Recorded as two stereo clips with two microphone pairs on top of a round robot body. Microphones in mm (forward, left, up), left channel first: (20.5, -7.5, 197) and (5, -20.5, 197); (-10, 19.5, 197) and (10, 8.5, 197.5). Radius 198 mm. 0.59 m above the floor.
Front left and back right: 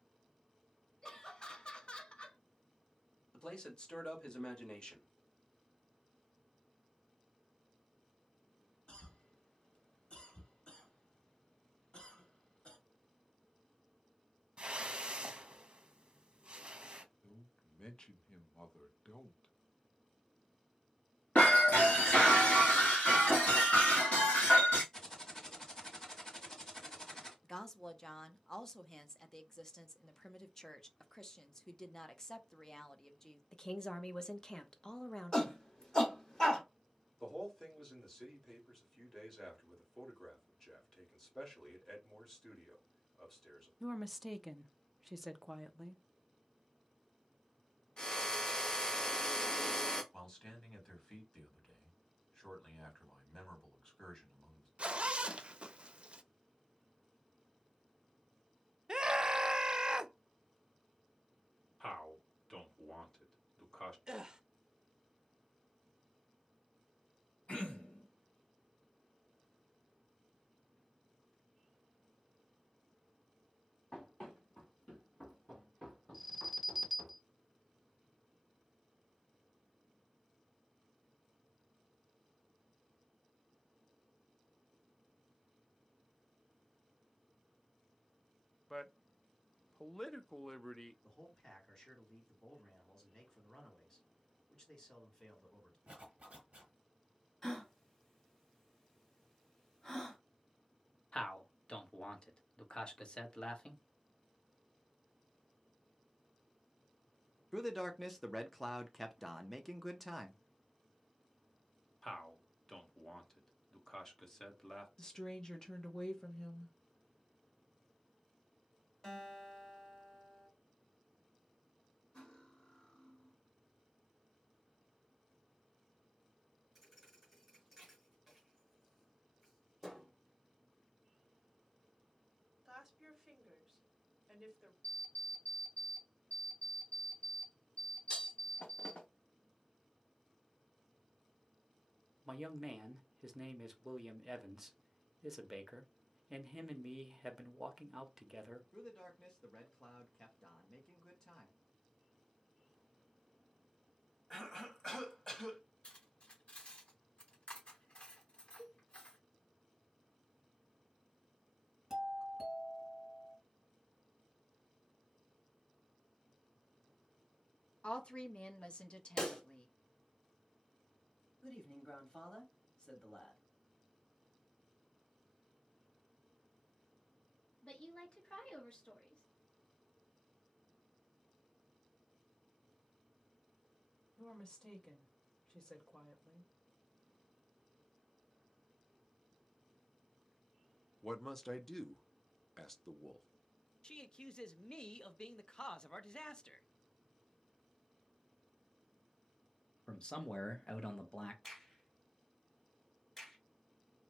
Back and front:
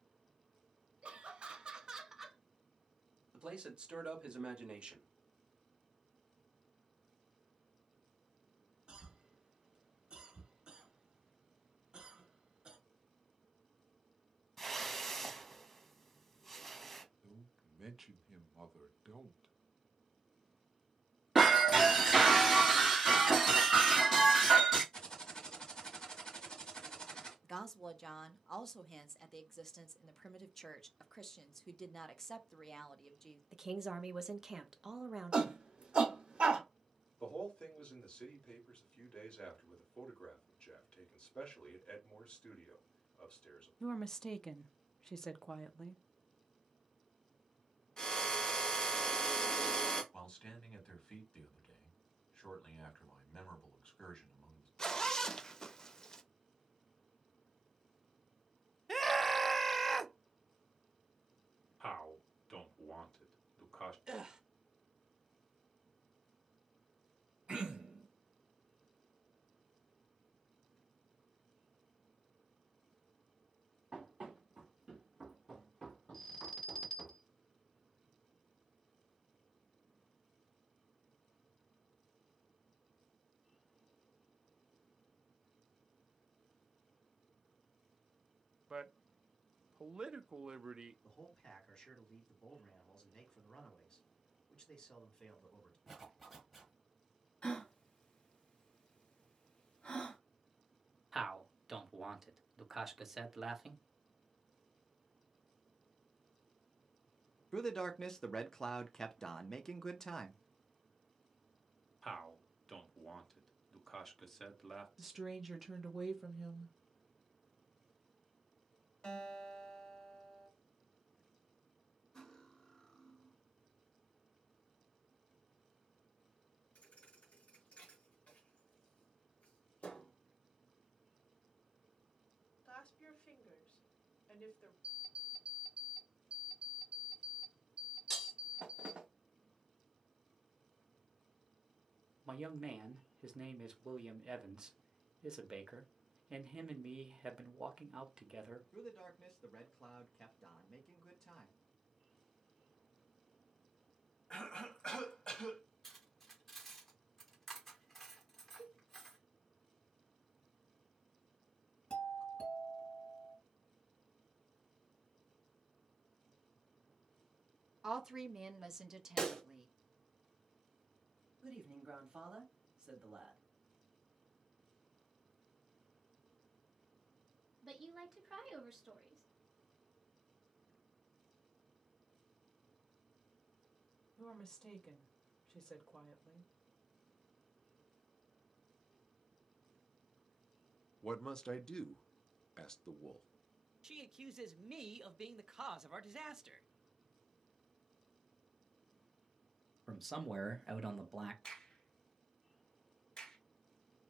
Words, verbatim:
The place had stirred up his imagination. Don't mention him, Mother, don't. The Gospel of John also hints at the existence in the primitive church of Christians who did not accept the reality of Jesus. The king's army was encamped all around him. The whole thing was in the city papers a few days after with a photograph of Jeff taken specially at Ed Moore's studio upstairs. You are mistaken, she said quietly. While standing at their feet the other day, shortly after my memorable excursion among the How don't want it. Lukash. But political liberty... The whole pack are sure to leave the bull rambles and make for the runaways, which they seldom fail to overtake. How? Don't want it, Lukashka said, laughing. Through the darkness, the red cloud kept on, making good time. How? Don't want it, Lukashka said, laughing. The stranger turned away from him. Clasp your fingers, and if the My young man, his name is William Evans, is a baker, and him and me have been walking out together. Through the darkness, the red cloud kept on, making good time. All three men listened attentively. Good evening, grandfather, said the lad. But you like to cry over stories. You are mistaken, she said quietly. What must I do? Asked the wolf. She accuses me of being the cause of our disaster. From somewhere out on the black...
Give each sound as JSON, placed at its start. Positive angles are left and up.
{"t": 1.0, "sound": "laughter", "azimuth_deg": -15, "distance_m": 1.2}
{"t": 3.3, "sound": "a man speaking", "azimuth_deg": 0, "distance_m": 1.2}
{"t": 8.9, "sound": "a cough", "azimuth_deg": 15, "distance_m": 1.5}
{"t": 14.6, "sound": "a whoosh", "azimuth_deg": -140, "distance_m": 0.9}
{"t": 17.2, "sound": "a man speaking", "azimuth_deg": 45, "distance_m": 0.8}
{"t": 21.4, "sound": "breaking glass", "azimuth_deg": 50, "distance_m": 0.8}
{"t": 24.9, "sound": "typing on a keyboard", "azimuth_deg": 105, "distance_m": 2.0}
{"t": 27.4, "sound": "a woman speaking", "azimuth_deg": 90, "distance_m": 0.8}
{"t": 33.5, "sound": "a woman speaking", "azimuth_deg": 25, "distance_m": 0.9}
{"t": 35.3, "sound": "a shout", "azimuth_deg": -10, "distance_m": 1.2}
{"t": 37.2, "sound": "a man speaking", "azimuth_deg": 115, "distance_m": 1.7}
{"t": 43.8, "sound": "a woman speaking", "azimuth_deg": 135, "distance_m": 0.6}
{"t": 48.0, "sound": "a drill", "azimuth_deg": 90, "distance_m": 0.8}
{"t": 50.1, "sound": "a man speaking", "azimuth_deg": 105, "distance_m": 2.0}
{"t": 54.8, "sound": "a zipper", "azimuth_deg": -155, "distance_m": 0.6}
{"t": 58.9, "sound": "a scream", "azimuth_deg": -140, "distance_m": 0.6}
{"t": 61.8, "sound": "a man speaking", "azimuth_deg": 85, "distance_m": 1.5}
{"t": 64.1, "sound": "a gasp", "azimuth_deg": -85, "distance_m": 0.7}
{"t": 67.5, "sound": "throat clearing", "azimuth_deg": 10, "distance_m": 1.4}
{"t": 73.9, "sound": "running footsteps", "azimuth_deg": -5, "distance_m": 1.1}
{"t": 76.1, "sound": "an alarm", "azimuth_deg": 115, "distance_m": 1.6}
{"t": 88.7, "sound": "a man speaking", "azimuth_deg": -15, "distance_m": 0.6}
{"t": 91.0, "sound": "a man speaking", "azimuth_deg": 105, "distance_m": 2.0}
{"t": 95.9, "sound": "a zipper", "azimuth_deg": -125, "distance_m": 0.5}
{"t": 97.4, "sound": "a gasp", "azimuth_deg": 115, "distance_m": 1.2}
{"t": 101.1, "sound": "a man speaking", "azimuth_deg": 45, "distance_m": 1.1}
{"t": 107.5, "sound": "a man speaking", "azimuth_deg": 120, "distance_m": 0.7}
{"t": 112.0, "sound": "a man speaking", "azimuth_deg": 85, "distance_m": 1.3}
{"t": 115.0, "sound": "a woman speaking", "azimuth_deg": 60, "distance_m": 0.9}
{"t": 119.0, "sound": "a guitar", "azimuth_deg": 110, "distance_m": 2.0}
{"t": 122.1, "sound": "cutlery clinking", "azimuth_deg": 90, "distance_m": 1.4}
{"t": 126.8, "sound": "a thud", "azimuth_deg": 135, "distance_m": 0.8}
{"t": 132.7, "sound": "a woman speaking", "azimuth_deg": 145, "distance_m": 1.5}
{"t": 134.8, "sound": "an alarm clock", "azimuth_deg": 10, "distance_m": 0.6}
{"t": 138.1, "sound": "breaking glass", "azimuth_deg": 65, "distance_m": 1.0}
{"t": 142.2, "sound": "a man speaking", "azimuth_deg": -65, "distance_m": 1.0}
{"t": 148.7, "sound": "a man speaking", "azimuth_deg": 90, "distance_m": 1.0}
{"t": 154.3, "sound": "a cough", "azimuth_deg": 105, "distance_m": 2.0}
{"t": 155.8, "sound": "cutlery clinking", "azimuth_deg": 70, "distance_m": 1.0}
{"t": 158.6, "sound": "a cowbell", "azimuth_deg": -75, "distance_m": 0.5}
{"t": 161.9, "sound": "a doorbell", "azimuth_deg": 155, "distance_m": 2.0}
{"t": 167.8, "sound": "a woman speaking", "azimuth_deg": 40, "distance_m": 0.8}
{"t": 169.2, "sound": "a pop", "azimuth_deg": 90, "distance_m": 1.8}
{"t": 171.4, "sound": "a man speaking", "azimuth_deg": 0, "distance_m": 1.6}
{"t": 177.6, "sound": "a woman speaking", "azimuth_deg": 45, "distance_m": 1.1}
{"t": 184.2, "sound": "a woman speaking", "azimuth_deg": 95, "distance_m": 1.7}
{"t": 191.0, "sound": "a man speaking", "azimuth_deg": 110, "distance_m": 0.6}
{"t": 193.8, "sound": "a man speaking", "azimuth_deg": 25, "distance_m": 0.7}
{"t": 199.9, "sound": "a man speaking", "azimuth_deg": 60, "distance_m": 0.8}
{"t": 201.4, "sound": "a crack", "azimuth_deg": 110, "distance_m": 2.0}